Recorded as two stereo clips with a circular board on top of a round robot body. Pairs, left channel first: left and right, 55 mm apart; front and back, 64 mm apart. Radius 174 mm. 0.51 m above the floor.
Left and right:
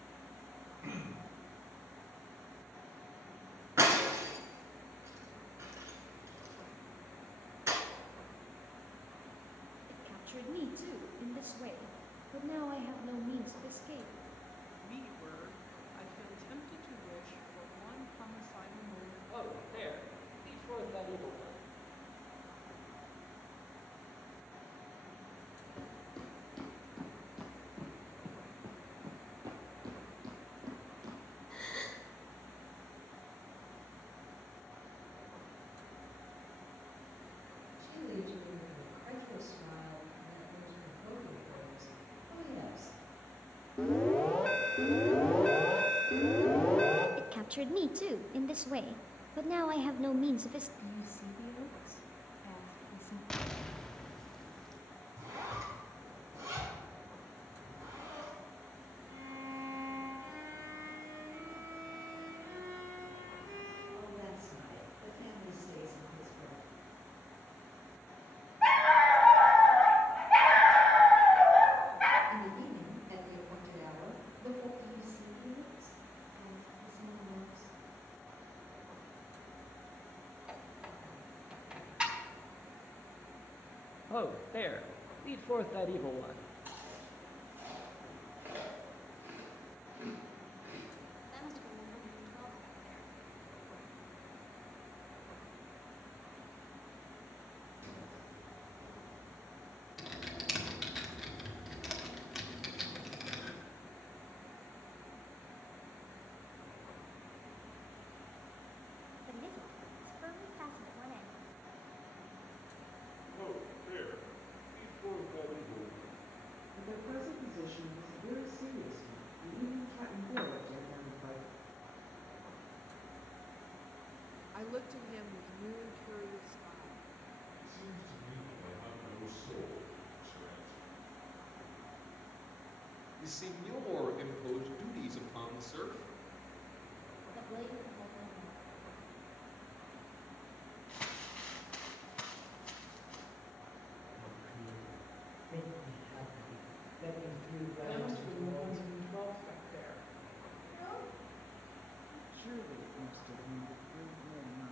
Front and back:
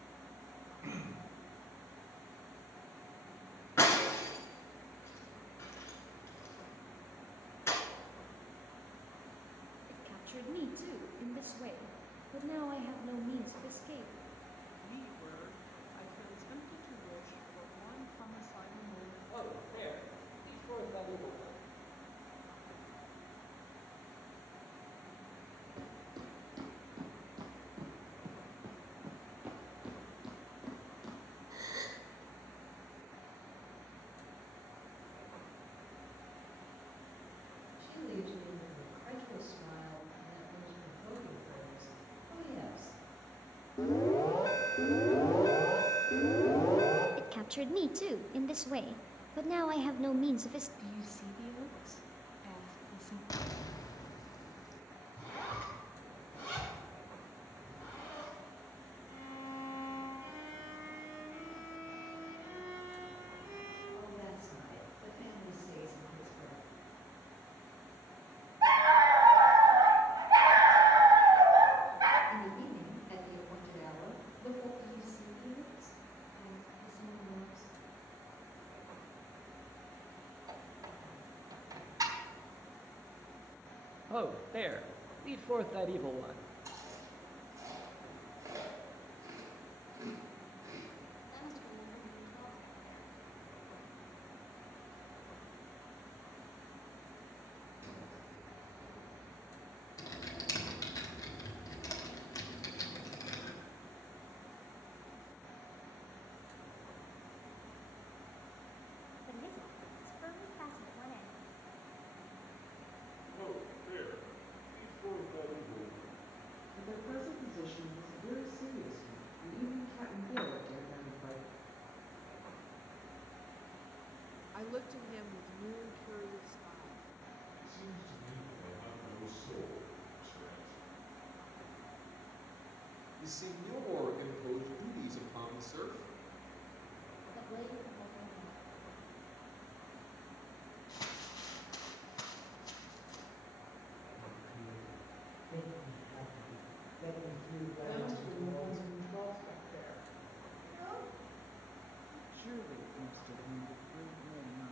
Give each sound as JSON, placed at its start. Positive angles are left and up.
{"t": 0.8, "sound": "throat clearing", "azimuth_deg": -135, "distance_m": 1.6}
{"t": 3.8, "sound": "breaking glass", "azimuth_deg": -50, "distance_m": 1.2}
{"t": 9.9, "sound": "a woman speaking", "azimuth_deg": -135, "distance_m": 1.4}
{"t": 14.7, "sound": "a woman speaking", "azimuth_deg": 20, "distance_m": 1.1}
{"t": 19.3, "sound": "a man speaking", "azimuth_deg": 0, "distance_m": 2.5}
{"t": 25.8, "sound": "footsteps", "azimuth_deg": 160, "distance_m": 1.8}
{"t": 31.5, "sound": "a gasp", "azimuth_deg": 165, "distance_m": 2.0}
{"t": 37.8, "sound": "a woman speaking", "azimuth_deg": -115, "distance_m": 3.5}
{"t": 43.8, "sound": "an alarm", "azimuth_deg": 15, "distance_m": 1.5}
{"t": 47.2, "sound": "a woman speaking", "azimuth_deg": -120, "distance_m": 0.6}
{"t": 50.8, "sound": "a woman speaking", "azimuth_deg": 80, "distance_m": 1.3}
{"t": 53.3, "sound": "an explosion", "azimuth_deg": 10, "distance_m": 0.9}
{"t": 55.2, "sound": "a zipper", "azimuth_deg": -70, "distance_m": 6.0}
{"t": 59.1, "sound": "a violin", "azimuth_deg": -120, "distance_m": 4.0}
{"t": 63.9, "sound": "a woman speaking", "azimuth_deg": -70, "distance_m": 3.5}
{"t": 68.6, "sound": "a dog barking", "azimuth_deg": 170, "distance_m": 1.1}
{"t": 72.3, "sound": "a woman speaking", "azimuth_deg": -65, "distance_m": 3.0}
{"t": 74.8, "sound": "a woman speaking", "azimuth_deg": -50, "distance_m": 4.5}
{"t": 80.5, "sound": "a squeak", "azimuth_deg": -165, "distance_m": 1.4}
{"t": 84.1, "sound": "a man speaking", "azimuth_deg": 115, "distance_m": 0.7}
{"t": 86.7, "sound": "chewing", "azimuth_deg": -145, "distance_m": 3.0}
{"t": 91.3, "sound": "a woman speaking", "azimuth_deg": 5, "distance_m": 1.8}
{"t": 97.8, "sound": "a sliding door", "azimuth_deg": -130, "distance_m": 3.5}
{"t": 100.0, "sound": "typing on a keyboard", "azimuth_deg": -5, "distance_m": 2.0}
{"t": 109.3, "sound": "a woman speaking", "azimuth_deg": -40, "distance_m": 1.2}
{"t": 113.3, "sound": "a man speaking", "azimuth_deg": 40, "distance_m": 2.0}
{"t": 116.8, "sound": "a woman speaking", "azimuth_deg": -80, "distance_m": 1.8}
{"t": 120.4, "sound": "a piano", "azimuth_deg": -65, "distance_m": 1.0}
{"t": 124.5, "sound": "a woman speaking", "azimuth_deg": -130, "distance_m": 0.7}
{"t": 127.5, "sound": "a man speaking", "azimuth_deg": -50, "distance_m": 4.0}
{"t": 133.2, "sound": "a man speaking", "azimuth_deg": 180, "distance_m": 1.9}
{"t": 137.3, "sound": "a woman speaking", "azimuth_deg": -20, "distance_m": 2.0}
{"t": 140.9, "sound": "crumpling", "azimuth_deg": 20, "distance_m": 0.7}
{"t": 144.2, "sound": "a man speaking", "azimuth_deg": -20, "distance_m": 3.0}
{"t": 147.8, "sound": "a woman speaking", "azimuth_deg": 30, "distance_m": 2.5}
{"t": 150.6, "sound": "a child speaking", "azimuth_deg": 125, "distance_m": 1.3}
{"t": 152.3, "sound": "a woman speaking", "azimuth_deg": -135, "distance_m": 1.2}